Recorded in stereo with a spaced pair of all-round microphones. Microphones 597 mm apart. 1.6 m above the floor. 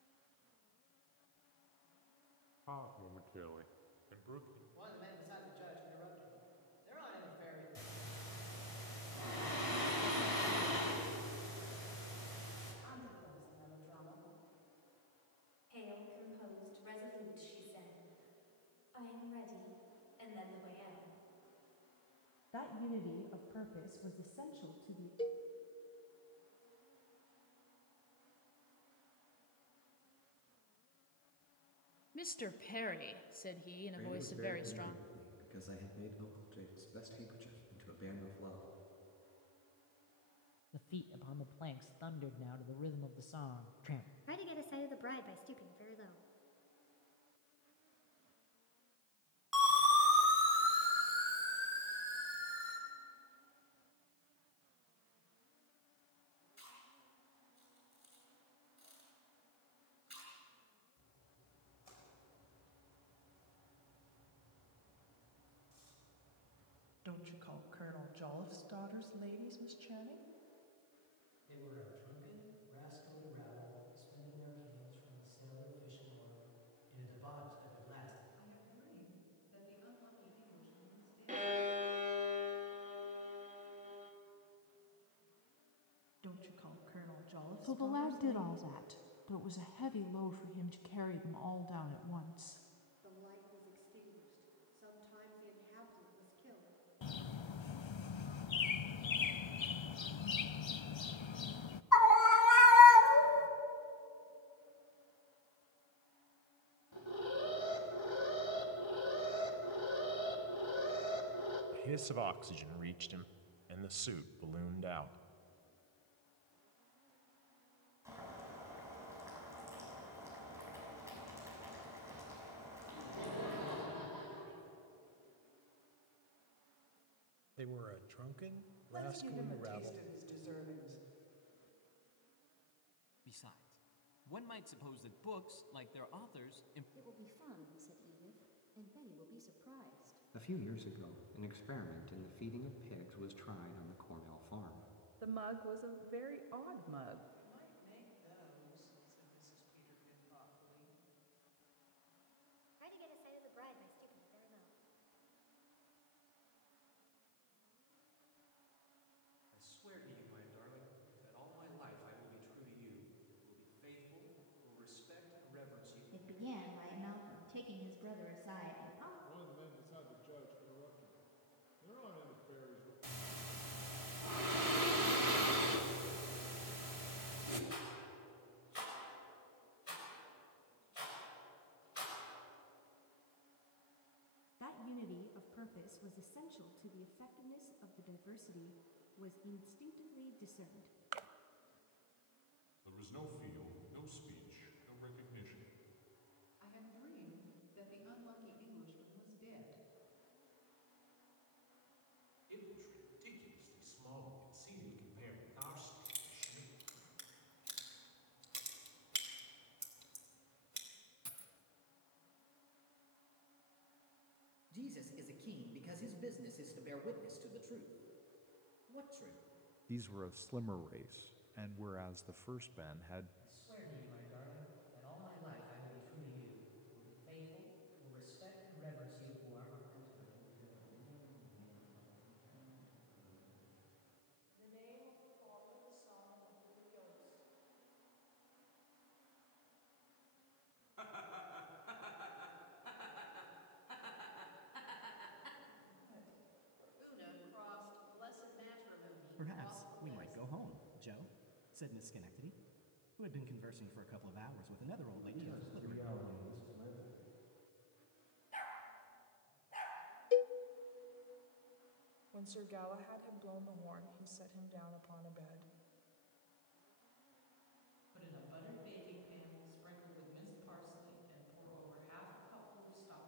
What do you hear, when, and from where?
2.7 s a man speaking: 35° left (ahead or behind), 1.1 m; by 4.6 s 80° right, 1.7 m
4.7 s a man speaking: 40° right (ahead or behind), 6.5 m
7.8 s breathing: 80° left, 6 m
12.8 s a woman speaking: 80° left, 8.5 m
15.7 s a woman speaking: 65° left (ahead or behind), 6.5 m
22.5 s a woman speaking: 50° left (ahead or behind), 1.6 m
25.2 s a cowbell: 10° left (ahead or behind), 0.9 m
32.1 s a woman speaking: 15° left (ahead or behind), 1.0 m
34.0 s a man speaking: 20° left (ahead or behind), 3 m
40.7 s a man speaking: 55° left (ahead or behind), 0.7 m
44.3 s a woman speaking: 20° left (ahead or behind), 1.2 m
49.5 s a siren: centre (ahead or behind), 7 m; by 52.7 s 25° right (ahead or behind), 8.5 m
56.6 s chewing: 55° right (ahead or behind), 9 m
61.0 s a splash: 80° left, 7.5 m
67.0 s a woman speaking: 50° right (ahead or behind), 1.9 m
71.5 s a man speaking: 30° left (ahead or behind), 7.5 m
78.4 s a woman speaking: 25° left (ahead or behind), 9 m
81.3 s a violin: 15° right (ahead or behind), 2.5 m
86.2 s a woman speaking: 35° right (ahead or behind), 2.0 m
87.6 s a woman speaking: 40° left (ahead or behind), 0.7 m
93.0 s a woman speaking: 20° right (ahead or behind), 4 m
97.0 s a bird: 55° left (ahead or behind), 0.6 m
101.9 s a scream: 30° left (ahead or behind), 1.8 m
106.9 s an alarm: 50° left (ahead or behind), 2 m
111.7 s a man speaking: 65° right (ahead or behind), 0.8 m
118.0 s boiling: 5° right (ahead or behind), 6 m
122.8 s laughter: 35° right (ahead or behind), 6.5 m
127.6 s a man speaking: 70° right (ahead or behind), 0.9 m
128.9 s a woman speaking: 75° right (ahead or behind), 3.5 m
133.3 s a man speaking: 40° left (ahead or behind), 0.8 m
136.9 s a woman speaking: 5° right (ahead or behind), 3 m
140.3 s a man speaking: 30° left (ahead or behind), 1.6 m
145.2 s a woman speaking: 80° right, 1.0 m
147.3 s a woman speaking: 75° left (ahead or behind), 4.5 m
152.8 s a woman speaking: 85° right, 2 m
159.5 s a man speaking: 50° right (ahead or behind), 4 m
166.1 s a woman speaking: 30° right (ahead or behind), 2 m
169.2 s a man speaking: 10° left (ahead or behind), 2.5 m
173.0 s breathing: 75° right (ahead or behind), 2.5 m
177.7 s a rattle: 65° left (ahead or behind), 6 m
184.6 s a woman speaking: 30° left (ahead or behind), 1.4 m
191.1 s a splash: 60° right (ahead or behind), 0.6 m
192.8 s a man speaking: 65° left (ahead or behind), 3.5 m
196.6 s a woman speaking: 30° left (ahead or behind), 5 m
202.5 s a man speaking: 60° right (ahead or behind), 5.5 m
205.6 s crushing: 65° right (ahead or behind), 3 m
211.2 s a dropped coin: 30° right (ahead or behind), 1.9 m
214.7 s a man speaking: 15° right (ahead or behind), 3.5 m
219.9 s a man speaking: 5° right (ahead or behind), 0.5 m
223.4 s a man speaking: 85° left, 7.5 m
229.9 s a man speaking: 30° right (ahead or behind), 8 m
234.5 s a woman speaking: 75° left (ahead or behind), 5.5 m
241.0 s laughter: 35° right (ahead or behind), 5 m
245.7 s a woman speaking: 65° left (ahead or behind), 5 m
247.0 s a woman speaking: 80° left, 5.5 m
249.4 s a man speaking: 45° right (ahead or behind), 1.0 m
255.1 s a man speaking: 70° right (ahead or behind), 2.5 m
258.5 s a dog barking: 15° left (ahead or behind), 3 m
260.3 s a cowbell: 70° left (ahead or behind), 0.6 m
262.3 s a woman speaking: 80° right, 1.5 m
268.1 s a woman speaking: 25° right (ahead or behind), 8 m